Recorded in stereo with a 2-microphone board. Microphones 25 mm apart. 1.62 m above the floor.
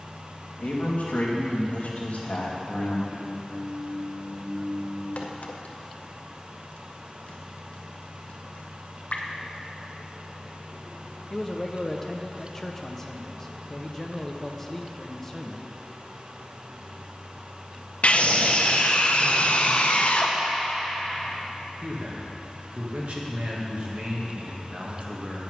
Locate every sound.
0.6 s a man speaking: 65° left (ahead or behind), 2.0 m
3.1 s singing: 35° right (ahead or behind), 2.5 m
5.2 s a crack: 70° left (ahead or behind), 0.8 m
11.3 s a man speaking: 15° left (ahead or behind), 0.8 m
18.0 s a scream: 60° left (ahead or behind), 1.0 m
21.8 s a man speaking: 55° right (ahead or behind), 1.8 m